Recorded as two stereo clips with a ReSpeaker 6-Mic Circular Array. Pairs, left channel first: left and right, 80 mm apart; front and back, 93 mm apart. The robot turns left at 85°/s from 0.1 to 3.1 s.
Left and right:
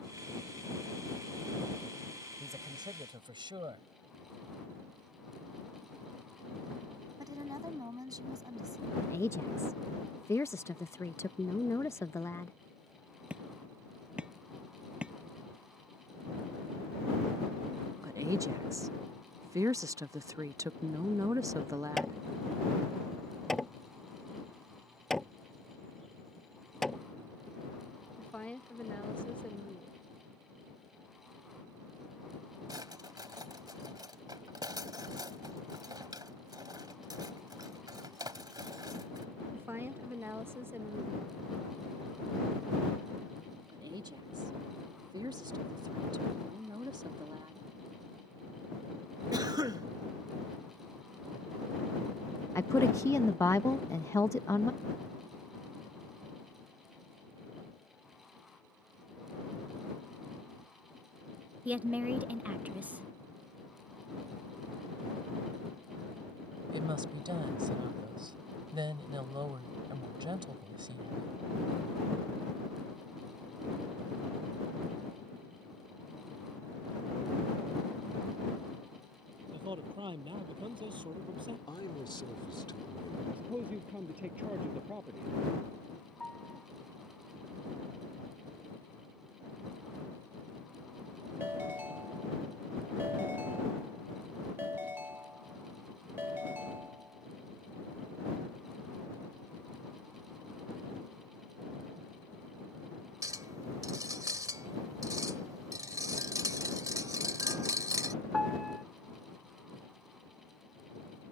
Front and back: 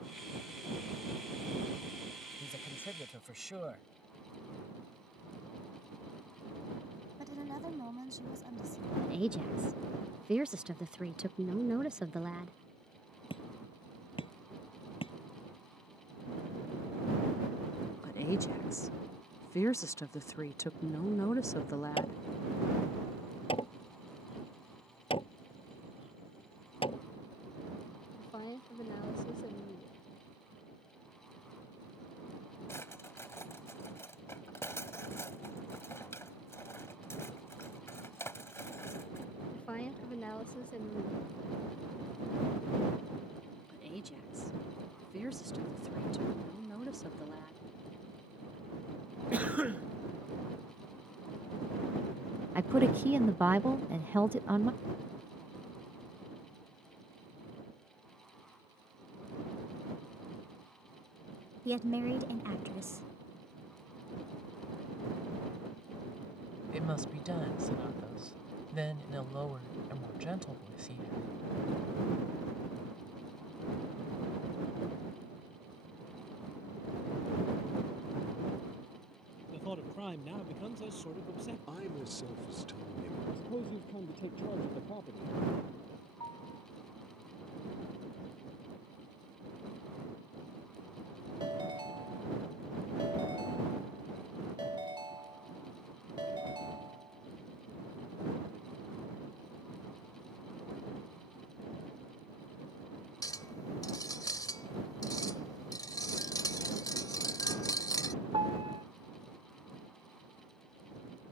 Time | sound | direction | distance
2.4 | a man speaking | 35° right | ?
7.2 | a woman speaking | 130° right | ?
9.0 | a woman speaking | 105° left | ?
13.3 | hammering | 15° right | ?
18.0 | a woman speaking | 50° right | ?
22.0 | hammering | 5° left | ?
28.2 | a woman speaking | 20° left | ?
32.7 | a drawer | 60° right | ?
39.5 | a woman speaking | 65° right | ?
43.7 | a woman speaking | 95° right | ?
49.3 | a cough | 110° right | ?
52.5 | a woman speaking | 120° left | ?
61.6 | a woman speaking | 145° right | ?
66.7 | a woman speaking | 100° right | ?
79.5 | a man speaking | 90° right | ?
81.7 | a man speaking | 90° left | ?
83.3 | a man speaking | 20° right | ?
86.2 | a piano | 15° left | ?
91.4 | a ringtone | 150° right | ?
103.2 | a clink | 45° right | ?
108.3 | a piano | straight behind | ?